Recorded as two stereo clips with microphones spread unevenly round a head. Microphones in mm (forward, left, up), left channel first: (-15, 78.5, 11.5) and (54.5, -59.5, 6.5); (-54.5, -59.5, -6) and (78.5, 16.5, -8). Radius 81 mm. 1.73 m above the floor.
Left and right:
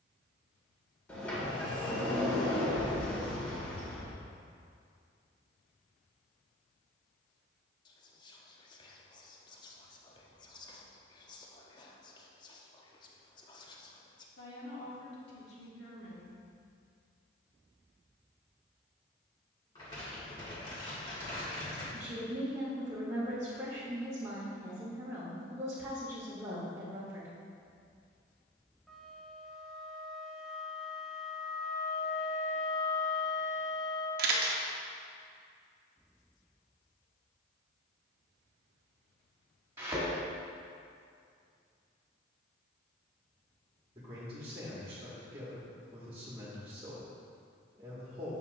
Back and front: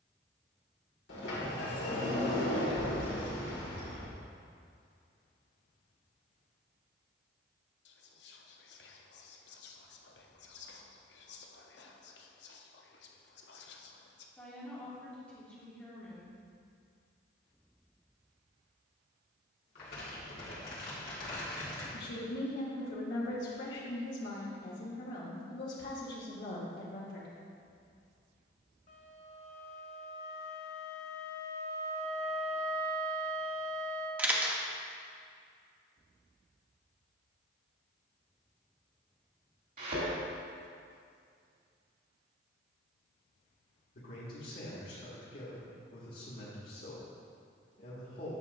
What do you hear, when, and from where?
1.1 s a sliding door: 165° right, 1.9 m
7.8 s whispering: 175° right, 0.7 m
14.4 s a woman speaking: 130° left, 1.6 m
19.8 s crumpling: straight behind, 1.9 m
21.9 s a woman speaking: 140° right, 1.2 m
28.9 s a flute: 155° right, 0.9 m
34.2 s a camera shutter: 50° right, 0.8 m
39.8 s a thud: 10° left, 2.5 m
44.0 s a man speaking: 130° right, 1.6 m